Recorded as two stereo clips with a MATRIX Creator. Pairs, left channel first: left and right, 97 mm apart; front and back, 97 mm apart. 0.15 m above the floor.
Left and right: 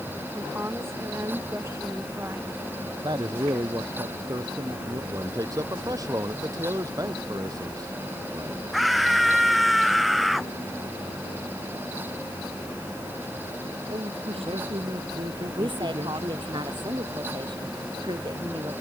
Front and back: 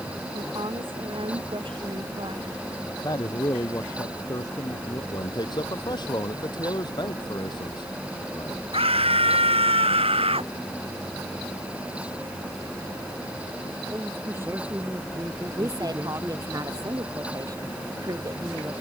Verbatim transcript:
That is really what Thurston Woodland takes up a fresh loan at the Taylor's Bank, for instance. We say Paul gives not a single quotation to prove that he knew what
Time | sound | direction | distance
0.3 | a woman speaking | 155° right | ?
3.0 | a man speaking | 45° right | ?
5.1 | a man speaking | 40° right | ?
8.7 | a scream | straight behind | ?
13.9 | a man speaking | 115° right | ?
15.6 | a woman speaking | 130° right | ?